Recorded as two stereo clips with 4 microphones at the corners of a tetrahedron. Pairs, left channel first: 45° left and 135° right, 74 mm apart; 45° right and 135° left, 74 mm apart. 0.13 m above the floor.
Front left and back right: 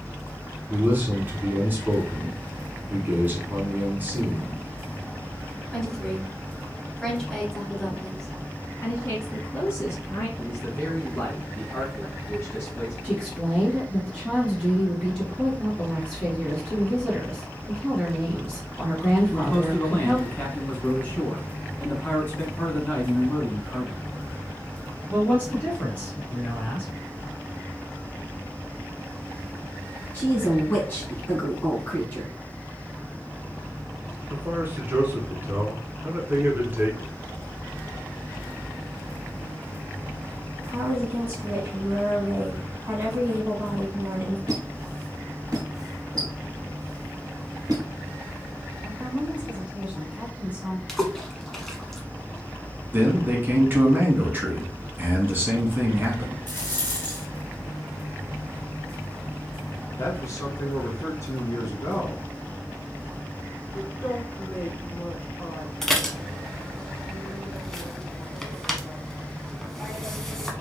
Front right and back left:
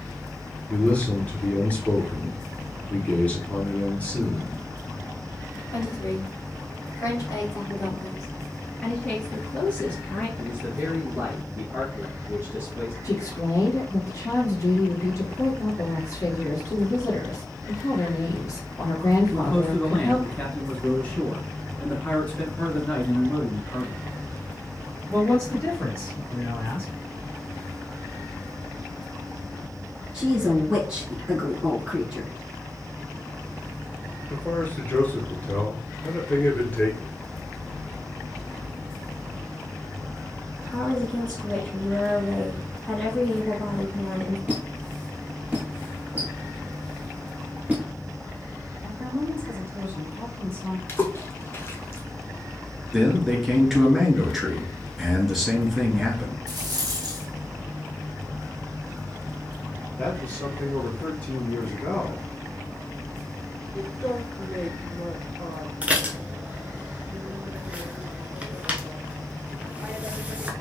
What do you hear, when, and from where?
0.7 s a man speaking: 95° right, 1.3 m
5.7 s a woman speaking: 30° right, 2.5 m
8.8 s a woman speaking: 20° left, 1.9 m
10.4 s a man speaking: 85° left, 1.3 m
13.0 s a woman speaking: 35° right, 1.6 m
19.3 s a man speaking: 5° left, 1.4 m
25.1 s a man speaking: straight ahead, 1.8 m
30.1 s a woman speaking: 70° left, 1.4 m
34.3 s a man speaking: 90° right, 1.4 m
40.6 s a woman speaking: 130° right, 1.2 m
44.5 s a squeak: 160° right, 1.5 m
48.8 s a woman speaking: 165° left, 1.3 m
50.9 s a splash: 35° right, 1.0 m
52.9 s a man speaking: 145° right, 1.3 m
56.5 s a rattle: 110° left, 1.5 m
60.0 s a man speaking: 15° left, 1.8 m
63.7 s a woman speaking: 35° left, 2.0 m
65.8 s dishes clattering: 120° left, 0.8 m